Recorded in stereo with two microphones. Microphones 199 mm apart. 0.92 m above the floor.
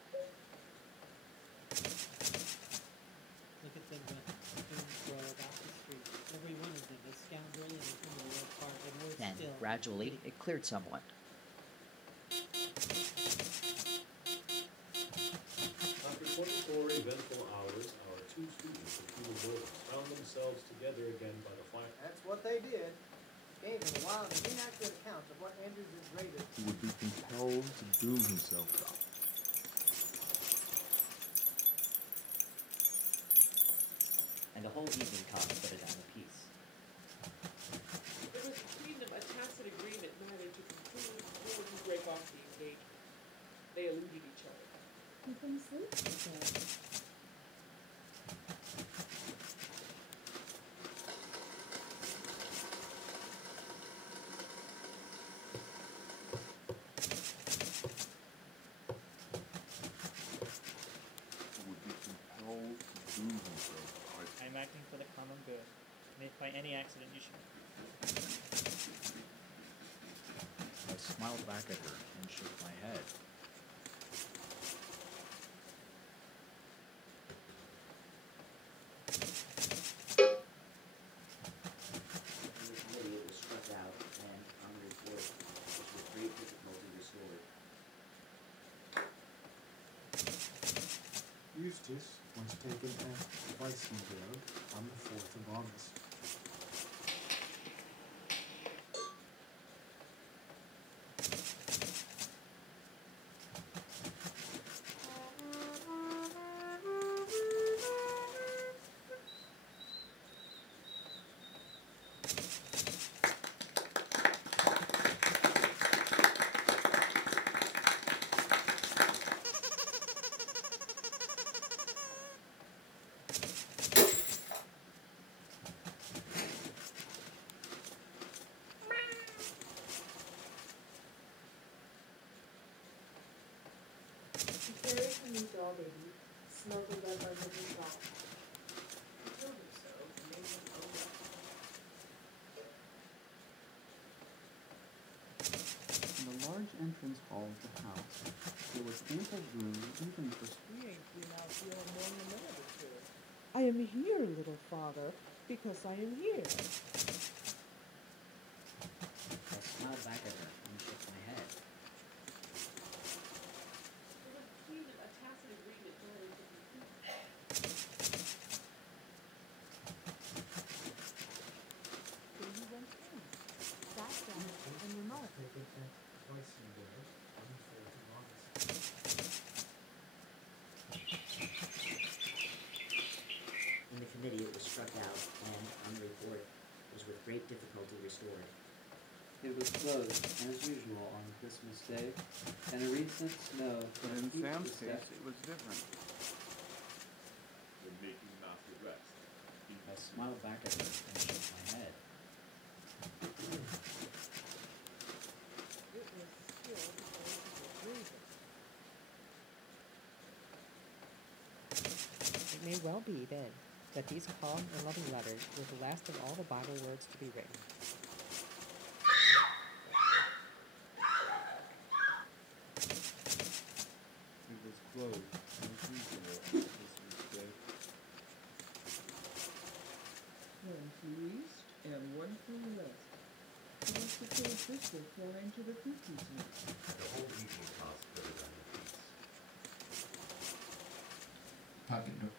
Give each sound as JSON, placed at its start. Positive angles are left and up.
{"t": 0.1, "sound": "a cowbell", "side_deg": -65, "distance_m": 5.0}
{"t": 3.6, "sound": "a man speaking", "side_deg": 35, "distance_m": 0.9}
{"t": 9.2, "sound": "a man speaking", "side_deg": -5, "distance_m": 0.8}
{"t": 12.3, "sound": "an alarm", "side_deg": 55, "distance_m": 2.5}
{"t": 16.0, "sound": "a man speaking", "side_deg": 65, "distance_m": 3.5}
{"t": 22.0, "sound": "a man speaking", "side_deg": 15, "distance_m": 2.5}
{"t": 26.6, "sound": "a man speaking", "side_deg": 20, "distance_m": 0.6}
{"t": 27.9, "sound": "keys jangling", "side_deg": 35, "distance_m": 0.8}
{"t": 34.5, "sound": "a man speaking", "side_deg": 40, "distance_m": 1.8}
{"t": 38.3, "sound": "a woman speaking", "side_deg": 40, "distance_m": 2.5}
{"t": 45.3, "sound": "a woman speaking", "side_deg": -45, "distance_m": 1.0}
{"t": 50.8, "sound": "a blender", "side_deg": -10, "distance_m": 2.5}
{"t": 55.5, "sound": "a thud", "side_deg": 5, "distance_m": 0.7}
{"t": 61.6, "sound": "a man speaking", "side_deg": 10, "distance_m": 1.4}
{"t": 64.4, "sound": "a man speaking", "side_deg": -40, "distance_m": 1.1}
{"t": 67.5, "sound": "dishes clattering", "side_deg": -65, "distance_m": 4.5}
{"t": 70.9, "sound": "a man speaking", "side_deg": 0, "distance_m": 0.8}
{"t": 77.3, "sound": "a clunk", "side_deg": 75, "distance_m": 1.9}
{"t": 80.2, "sound": "a cowbell", "side_deg": 5, "distance_m": 0.5}
{"t": 82.6, "sound": "a man speaking", "side_deg": -75, "distance_m": 5.0}
{"t": 88.9, "sound": "a clap", "side_deg": -75, "distance_m": 1.7}
{"t": 91.5, "sound": "a man speaking", "side_deg": -15, "distance_m": 2.0}
{"t": 97.1, "sound": "a gunshot", "side_deg": 40, "distance_m": 1.1}
{"t": 98.9, "sound": "a cowbell", "side_deg": -35, "distance_m": 4.5}
{"t": 105.0, "sound": "a flute", "side_deg": 10, "distance_m": 1.0}
{"t": 109.3, "sound": "a squeak", "side_deg": -75, "distance_m": 4.5}
{"t": 113.2, "sound": "a clap", "side_deg": 60, "distance_m": 1.4}
{"t": 119.4, "sound": "a squeak", "side_deg": -10, "distance_m": 0.5}
{"t": 124.0, "sound": "breaking glass", "side_deg": 65, "distance_m": 2.0}
{"t": 126.3, "sound": "a whoosh", "side_deg": 50, "distance_m": 0.7}
{"t": 128.8, "sound": "a cat meowing", "side_deg": -65, "distance_m": 1.6}
{"t": 134.6, "sound": "a woman speaking", "side_deg": -45, "distance_m": 3.5}
{"t": 139.2, "sound": "a man speaking", "side_deg": -80, "distance_m": 5.5}
{"t": 142.6, "sound": "a cowbell", "side_deg": -55, "distance_m": 3.5}
{"t": 146.2, "sound": "a man speaking", "side_deg": -20, "distance_m": 1.4}
{"t": 150.7, "sound": "a woman speaking", "side_deg": 40, "distance_m": 0.8}
{"t": 153.5, "sound": "a woman speaking", "side_deg": 35, "distance_m": 0.8}
{"t": 159.5, "sound": "a man speaking", "side_deg": 50, "distance_m": 1.7}
{"t": 164.2, "sound": "a woman speaking", "side_deg": -40, "distance_m": 3.0}
{"t": 167.0, "sound": "a sneeze", "side_deg": -35, "distance_m": 0.9}
{"t": 172.4, "sound": "a woman speaking", "side_deg": 10, "distance_m": 1.1}
{"t": 174.3, "sound": "a man speaking", "side_deg": -80, "distance_m": 4.0}
{"t": 180.9, "sound": "a bird", "side_deg": 35, "distance_m": 2.5}
{"t": 183.9, "sound": "a man speaking", "side_deg": 70, "distance_m": 2.5}
{"t": 189.4, "sound": "a man speaking", "side_deg": 45, "distance_m": 2.0}
{"t": 194.0, "sound": "a man speaking", "side_deg": -10, "distance_m": 0.7}
{"t": 197.8, "sound": "a man speaking", "side_deg": -70, "distance_m": 1.8}
{"t": 199.8, "sound": "a man speaking", "side_deg": 40, "distance_m": 2.0}
{"t": 203.2, "sound": "throat clearing", "side_deg": -65, "distance_m": 2.5}
{"t": 205.9, "sound": "a woman speaking", "side_deg": -45, "distance_m": 1.2}
{"t": 212.5, "sound": "a man speaking", "side_deg": -35, "distance_m": 0.5}
{"t": 219.0, "sound": "a scream", "side_deg": 70, "distance_m": 4.0}
{"t": 224.5, "sound": "a man speaking", "side_deg": 40, "distance_m": 1.3}
{"t": 226.5, "sound": "a whoosh", "side_deg": -70, "distance_m": 0.9}
{"t": 230.6, "sound": "a woman speaking", "side_deg": -70, "distance_m": 1.1}
{"t": 236.9, "sound": "a man speaking", "side_deg": -65, "distance_m": 5.0}
{"t": 241.2, "sound": "a sliding door", "side_deg": 60, "distance_m": 1.4}